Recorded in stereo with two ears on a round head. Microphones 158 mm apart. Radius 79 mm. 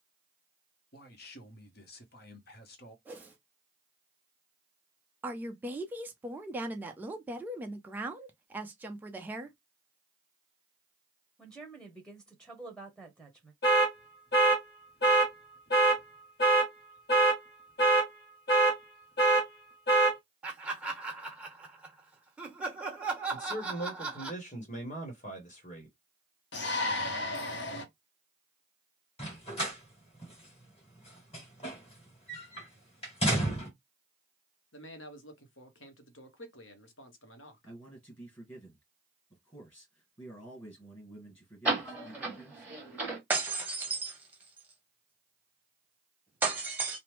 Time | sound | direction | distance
0.9 | a man speaking | 60° left (ahead or behind) | 0.8 m
3.0 | a whoosh | 10° right (ahead or behind) | 0.8 m
5.2 | a woman speaking | 10° right (ahead or behind) | 0.5 m
11.4 | a woman speaking | 5° left (ahead or behind) | 0.7 m
13.6 | an alarm | 65° left (ahead or behind) | 1.1 m
20.4 | laughter | 5° right (ahead or behind) | 1.2 m
23.3 | a man speaking | 40° left (ahead or behind) | 0.9 m
26.5 | a shout | 70° left (ahead or behind) | 0.9 m
29.2 | a dog barking | 35° left (ahead or behind) | 1.8 m
34.7 | a man speaking | 80° left | 0.9 m
37.6 | a man speaking | 20° left (ahead or behind) | 1.5 m
41.6 | a door slam | 10° right (ahead or behind) | 1.6 m
43.3 | breaking glass | 10° right (ahead or behind) | 0.8 m